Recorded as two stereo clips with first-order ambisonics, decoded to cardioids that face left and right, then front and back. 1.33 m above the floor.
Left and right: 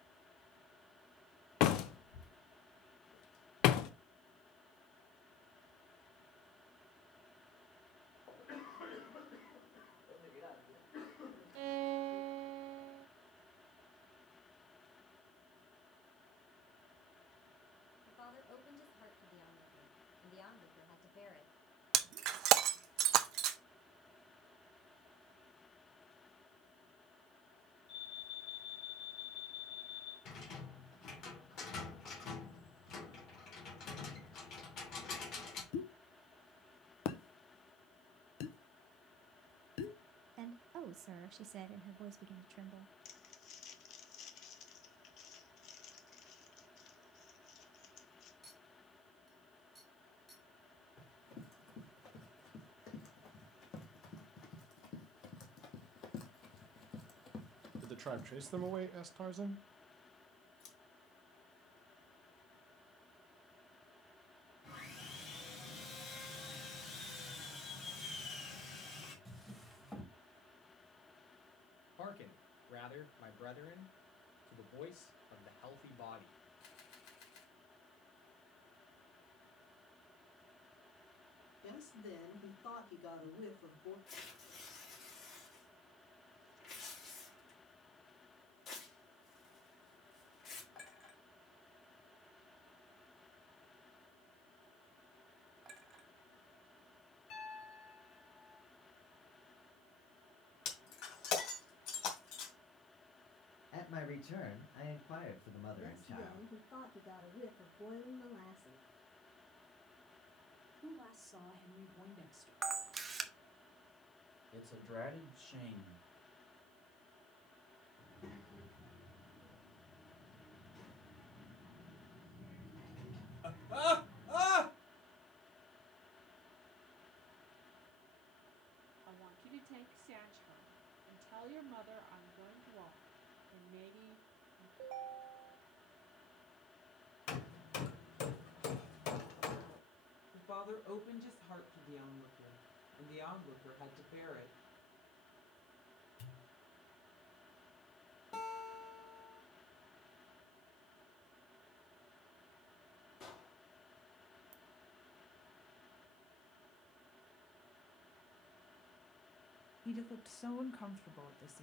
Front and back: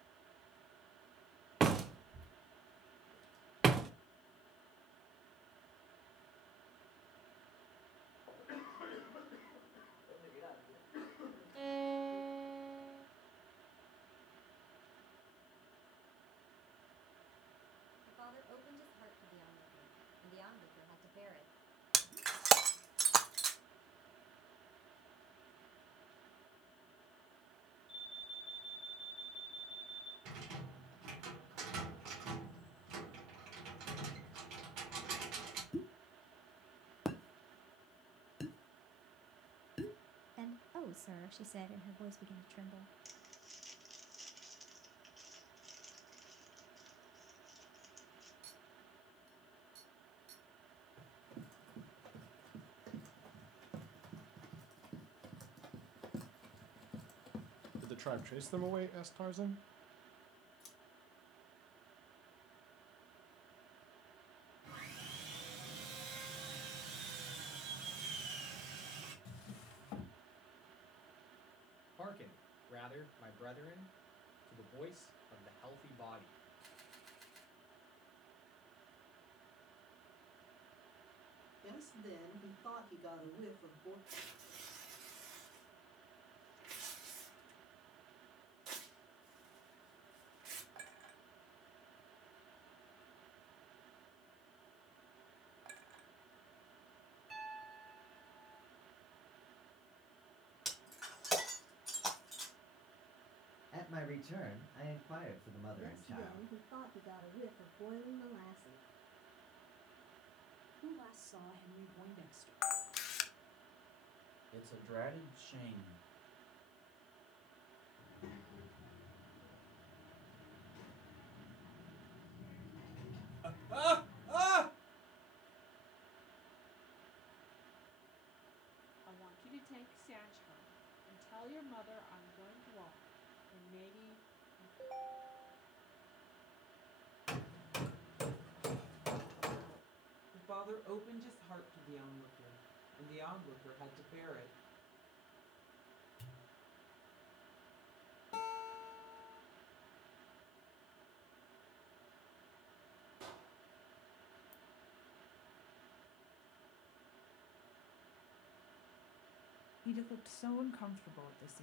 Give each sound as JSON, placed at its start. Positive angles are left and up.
{"t": 1.6, "sound": "a door slam", "azimuth_deg": 115, "distance_m": 0.7}
{"t": 8.3, "sound": "a cough", "azimuth_deg": 40, "distance_m": 1.3}
{"t": 11.6, "sound": "a violin", "azimuth_deg": -105, "distance_m": 0.5}
{"t": 18.1, "sound": "a woman speaking", "azimuth_deg": 145, "distance_m": 1.5}
{"t": 21.9, "sound": "breaking glass", "azimuth_deg": -120, "distance_m": 0.7}
{"t": 27.9, "sound": "an alarm", "azimuth_deg": 90, "distance_m": 3.0}
{"t": 30.2, "sound": "a rattle", "azimuth_deg": 140, "distance_m": 2.5}
{"t": 35.7, "sound": "a pop", "azimuth_deg": 85, "distance_m": 0.8}
{"t": 40.4, "sound": "a woman speaking", "azimuth_deg": -135, "distance_m": 0.8}
{"t": 43.0, "sound": "crumpling", "azimuth_deg": 100, "distance_m": 0.9}
{"t": 48.4, "sound": "a clink", "azimuth_deg": 175, "distance_m": 1.9}
{"t": 51.0, "sound": "running footsteps", "azimuth_deg": 145, "distance_m": 4.0}
{"t": 57.8, "sound": "a man speaking", "azimuth_deg": -150, "distance_m": 0.9}
{"t": 60.6, "sound": "scissors", "azimuth_deg": 65, "distance_m": 2.0}
{"t": 64.6, "sound": "sawing", "azimuth_deg": 155, "distance_m": 3.5}
{"t": 69.2, "sound": "a drawer", "azimuth_deg": 5, "distance_m": 1.4}
{"t": 72.0, "sound": "a man speaking", "azimuth_deg": 80, "distance_m": 1.7}
{"t": 76.6, "sound": "a camera shutter", "azimuth_deg": 105, "distance_m": 2.5}
{"t": 81.6, "sound": "a woman speaking", "azimuth_deg": 105, "distance_m": 4.0}
{"t": 84.1, "sound": "tearing paper", "azimuth_deg": 145, "distance_m": 3.5}
{"t": 90.8, "sound": "a clink", "azimuth_deg": 160, "distance_m": 3.0}
{"t": 95.7, "sound": "a clink", "azimuth_deg": -155, "distance_m": 1.2}
{"t": 97.3, "sound": "a piano", "azimuth_deg": 110, "distance_m": 1.6}
{"t": 100.7, "sound": "breaking glass", "azimuth_deg": 95, "distance_m": 2.0}
{"t": 103.7, "sound": "a man speaking", "azimuth_deg": 95, "distance_m": 1.6}
{"t": 105.8, "sound": "a woman speaking", "azimuth_deg": 160, "distance_m": 1.4}
{"t": 110.8, "sound": "a woman speaking", "azimuth_deg": 175, "distance_m": 1.7}
{"t": 112.6, "sound": "a camera shutter", "azimuth_deg": -20, "distance_m": 0.6}
{"t": 114.5, "sound": "a man speaking", "azimuth_deg": 160, "distance_m": 2.5}
{"t": 118.0, "sound": "a child speaking", "azimuth_deg": 15, "distance_m": 1.2}
{"t": 123.4, "sound": "a scream", "azimuth_deg": 125, "distance_m": 3.0}
{"t": 129.0, "sound": "a woman speaking", "azimuth_deg": -80, "distance_m": 0.8}
{"t": 134.8, "sound": "a ringtone", "azimuth_deg": -105, "distance_m": 1.6}
{"t": 137.3, "sound": "hammering", "azimuth_deg": 90, "distance_m": 1.8}
{"t": 140.3, "sound": "a woman speaking", "azimuth_deg": 120, "distance_m": 2.0}
{"t": 146.2, "sound": "a pop", "azimuth_deg": 80, "distance_m": 1.7}
{"t": 148.3, "sound": "a guitar", "azimuth_deg": 20, "distance_m": 1.9}
{"t": 153.2, "sound": "an explosion", "azimuth_deg": 145, "distance_m": 3.5}
{"t": 154.5, "sound": "a ringtone", "azimuth_deg": -65, "distance_m": 0.9}
{"t": 159.8, "sound": "a woman speaking", "azimuth_deg": 15, "distance_m": 0.6}